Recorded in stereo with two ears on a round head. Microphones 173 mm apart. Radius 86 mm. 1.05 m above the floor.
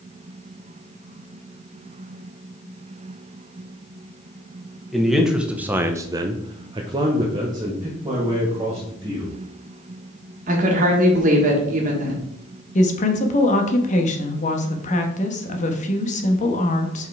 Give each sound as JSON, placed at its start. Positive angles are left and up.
{"t": 4.9, "sound": "a man speaking", "side_deg": 0, "distance_m": 1.2}
{"t": 10.5, "sound": "a woman speaking", "side_deg": -40, "distance_m": 1.5}
{"t": 12.8, "sound": "a woman speaking", "side_deg": 40, "distance_m": 1.1}